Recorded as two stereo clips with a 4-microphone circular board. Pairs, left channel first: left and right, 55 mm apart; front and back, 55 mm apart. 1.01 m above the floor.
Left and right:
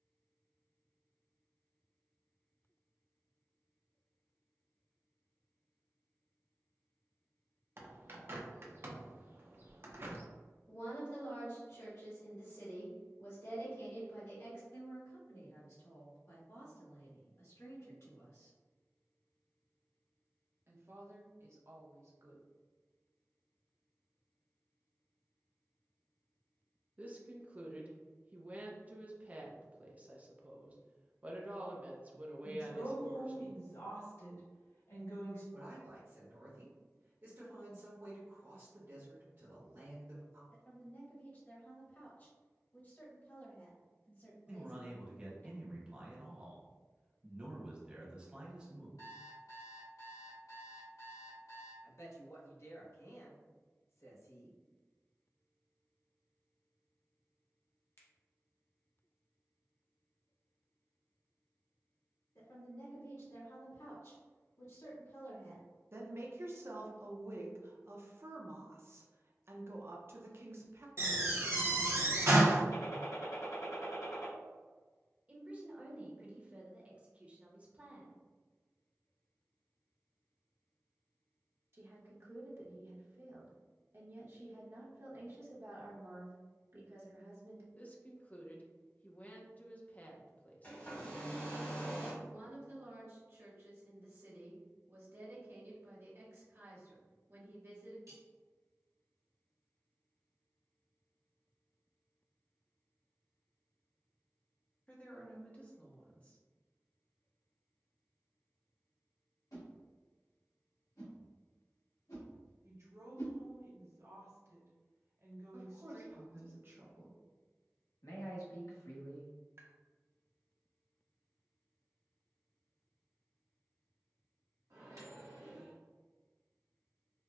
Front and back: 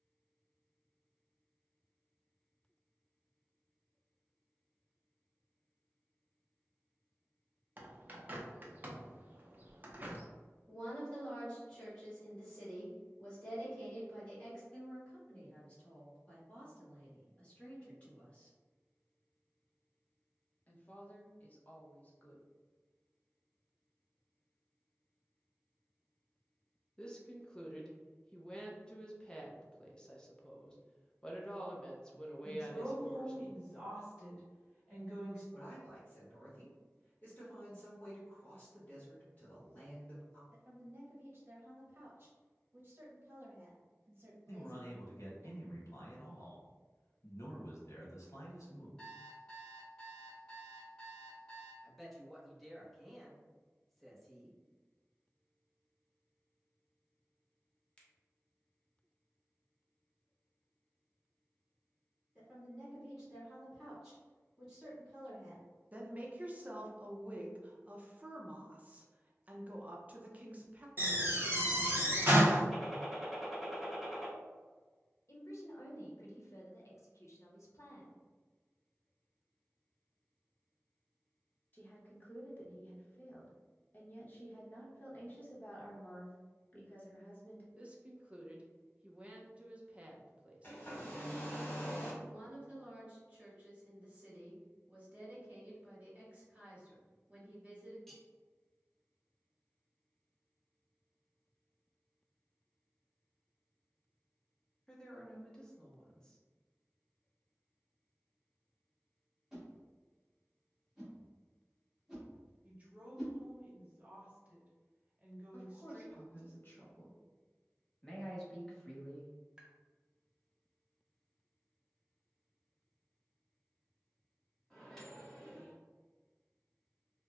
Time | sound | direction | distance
7.8 | a bird | 125° right | 0.5 m
10.7 | a woman speaking | 80° left | 1.7 m
14.7 | a woman speaking | 65° left | 1.6 m
20.7 | a woman speaking | 55° right | 0.8 m
27.0 | a woman speaking | 60° right | 0.6 m
32.4 | a woman speaking | 100° left | 1.7 m
35.5 | a man speaking | 50° right | 1.1 m
40.5 | a woman speaking | 145° left | 1.0 m
44.5 | a man speaking | 20° right | 0.9 m
49.0 | an alarm clock | 75° left | 1.1 m
51.8 | a man speaking | 90° left | 0.9 m
58.0 | a finger snap | 65° left | 0.7 m
62.4 | a woman speaking | 95° left | 1.8 m
65.9 | a woman speaking | 120° right | 0.6 m
71.0 | a door slam | 130° right | 0.7 m
72.7 | a gunshot | 95° left | 0.9 m
75.3 | a woman speaking | 25° right | 0.8 m
81.7 | a woman speaking | 55° right | 1.0 m
87.8 | a woman speaking | 130° left | 0.5 m
90.6 | a hair dryer | 45° left | 1.2 m
92.2 | a woman speaking | 120° right | 1.4 m
98.1 | cutlery clinking | 80° right | 1.1 m
104.9 | a woman speaking | 65° left | 0.9 m
109.5 | a whoosh | 100° left | 1.4 m
112.6 | a woman speaking | 115° right | 1.1 m
115.5 | a woman speaking | 45° right | 1.1 m
118.0 | a man speaking | 85° left | 1.1 m
119.6 | tapping | 105° right | 0.5 m
124.7 | a microwave | 80° right | 1.0 m